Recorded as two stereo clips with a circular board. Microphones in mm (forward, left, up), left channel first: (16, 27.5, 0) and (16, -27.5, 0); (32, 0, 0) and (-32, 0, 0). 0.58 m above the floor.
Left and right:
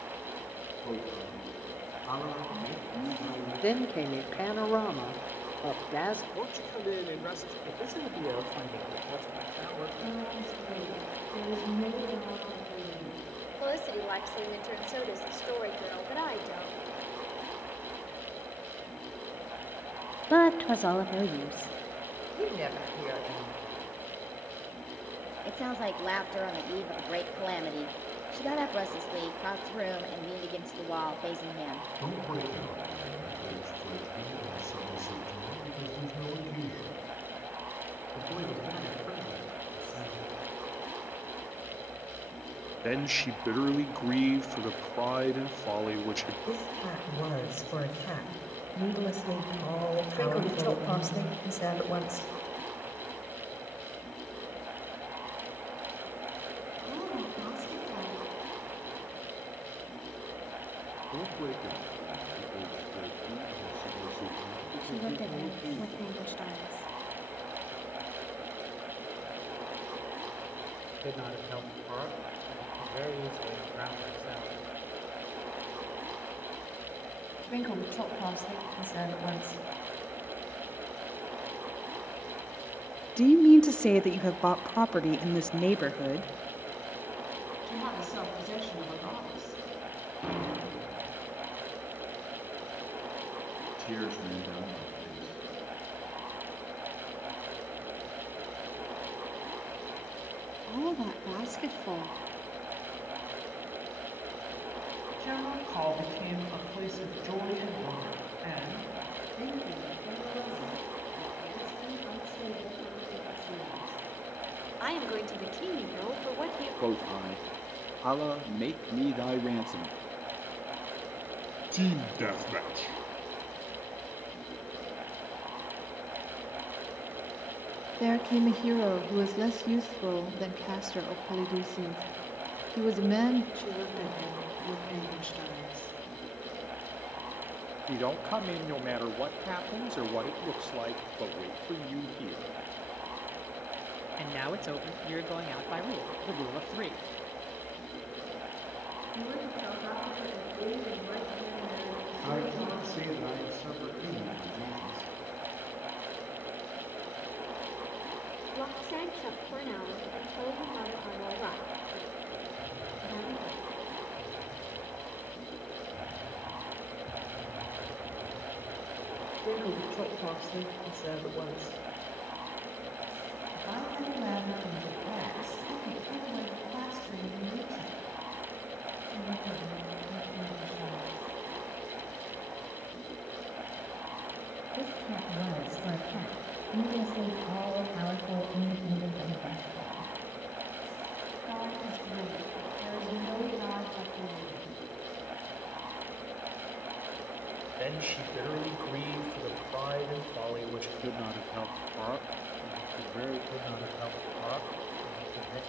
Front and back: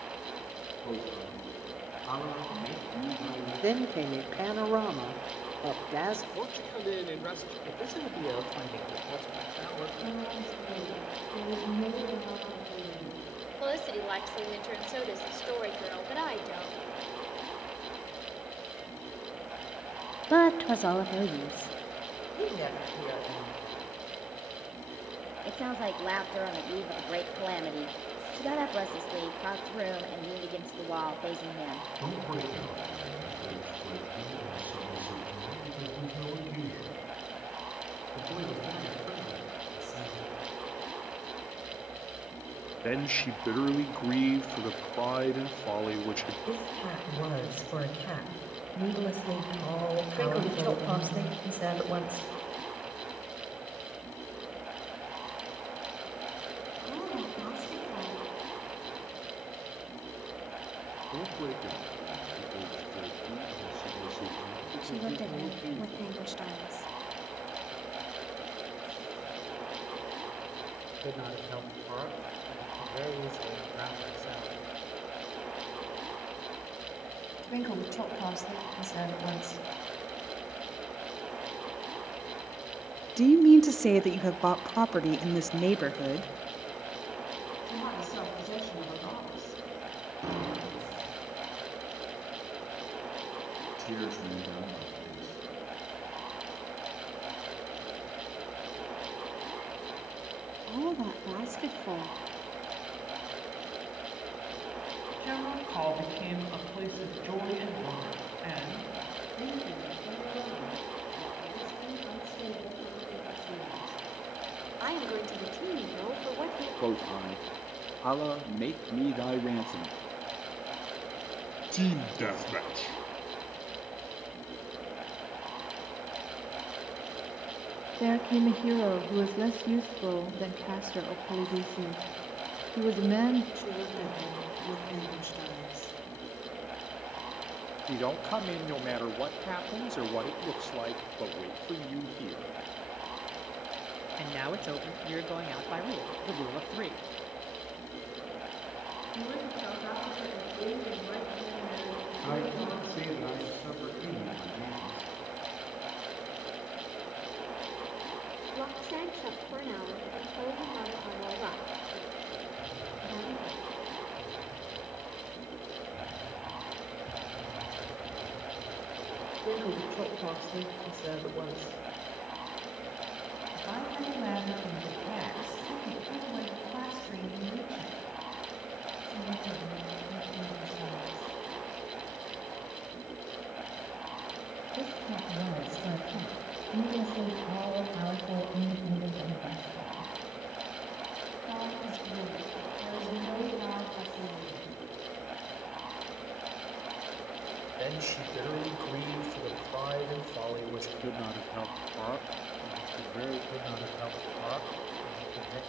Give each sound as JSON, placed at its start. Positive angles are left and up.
{"t": 0.8, "sound": "a man speaking", "azimuth_deg": 40, "distance_m": 6.5}
{"t": 3.6, "sound": "a woman speaking", "azimuth_deg": 140, "distance_m": 1.1}
{"t": 6.3, "sound": "a man speaking", "azimuth_deg": 65, "distance_m": 1.9}
{"t": 7.7, "sound": "a man speaking", "azimuth_deg": -70, "distance_m": 2.0}
{"t": 10.0, "sound": "a woman speaking", "azimuth_deg": 0, "distance_m": 8.5}
{"t": 13.6, "sound": "a woman speaking", "azimuth_deg": 80, "distance_m": 1.8}
{"t": 20.3, "sound": "a woman speaking", "azimuth_deg": 50, "distance_m": 0.8}
{"t": 22.3, "sound": "a woman speaking", "azimuth_deg": -20, "distance_m": 2.0}
{"t": 25.4, "sound": "a woman speaking", "azimuth_deg": 145, "distance_m": 0.8}
{"t": 32.0, "sound": "a man speaking", "azimuth_deg": 120, "distance_m": 4.5}
{"t": 38.1, "sound": "a man speaking", "azimuth_deg": 160, "distance_m": 6.0}
{"t": 42.8, "sound": "a man speaking", "azimuth_deg": -5, "distance_m": 0.7}
{"t": 46.5, "sound": "a woman speaking", "azimuth_deg": 55, "distance_m": 3.0}
{"t": 50.1, "sound": "a woman speaking", "azimuth_deg": 120, "distance_m": 3.0}
{"t": 56.8, "sound": "a woman speaking", "azimuth_deg": -95, "distance_m": 6.0}
{"t": 61.1, "sound": "a man speaking", "azimuth_deg": 105, "distance_m": 1.5}
{"t": 64.8, "sound": "a woman speaking", "azimuth_deg": 100, "distance_m": 1.3}
{"t": 71.0, "sound": "a man speaking", "azimuth_deg": -150, "distance_m": 2.5}
{"t": 77.4, "sound": "a woman speaking", "azimuth_deg": 35, "distance_m": 3.0}
{"t": 83.2, "sound": "a woman speaking", "azimuth_deg": 75, "distance_m": 0.6}
{"t": 87.7, "sound": "a woman speaking", "azimuth_deg": -10, "distance_m": 6.0}
{"t": 90.2, "sound": "dishes clattering", "azimuth_deg": -155, "distance_m": 10.0}
{"t": 93.7, "sound": "a man speaking", "azimuth_deg": -160, "distance_m": 5.5}
{"t": 100.7, "sound": "a woman speaking", "azimuth_deg": 175, "distance_m": 0.9}
{"t": 105.2, "sound": "a woman speaking", "azimuth_deg": -120, "distance_m": 5.0}
{"t": 109.4, "sound": "a woman speaking", "azimuth_deg": 25, "distance_m": 8.0}
{"t": 114.8, "sound": "a woman speaking", "azimuth_deg": 170, "distance_m": 1.7}
{"t": 116.8, "sound": "a man speaking", "azimuth_deg": -35, "distance_m": 0.6}
{"t": 121.7, "sound": "a man speaking", "azimuth_deg": -60, "distance_m": 0.7}
{"t": 128.0, "sound": "a woman speaking", "azimuth_deg": -160, "distance_m": 0.9}
{"t": 133.6, "sound": "a woman speaking", "azimuth_deg": 30, "distance_m": 1.8}
{"t": 137.9, "sound": "a man speaking", "azimuth_deg": -65, "distance_m": 0.7}
{"t": 144.2, "sound": "a man speaking", "azimuth_deg": 140, "distance_m": 0.6}
{"t": 149.2, "sound": "a woman speaking", "azimuth_deg": -55, "distance_m": 7.5}
{"t": 152.2, "sound": "a man speaking", "azimuth_deg": -55, "distance_m": 5.0}
{"t": 158.5, "sound": "a woman speaking", "azimuth_deg": 140, "distance_m": 1.6}
{"t": 162.6, "sound": "an explosion", "azimuth_deg": -35, "distance_m": 1.3}
{"t": 169.4, "sound": "a woman speaking", "azimuth_deg": 135, "distance_m": 2.0}
{"t": 173.6, "sound": "a woman speaking", "azimuth_deg": -105, "distance_m": 4.0}
{"t": 179.1, "sound": "a woman speaking", "azimuth_deg": 25, "distance_m": 3.0}
{"t": 184.8, "sound": "a woman speaking", "azimuth_deg": -170, "distance_m": 3.0}
{"t": 191.5, "sound": "a woman speaking", "azimuth_deg": -160, "distance_m": 4.5}
{"t": 197.8, "sound": "a man speaking", "azimuth_deg": -150, "distance_m": 2.5}
{"t": 201.0, "sound": "a man speaking", "azimuth_deg": -15, "distance_m": 0.7}
{"t": 203.5, "sound": "a man speaking", "azimuth_deg": 70, "distance_m": 2.0}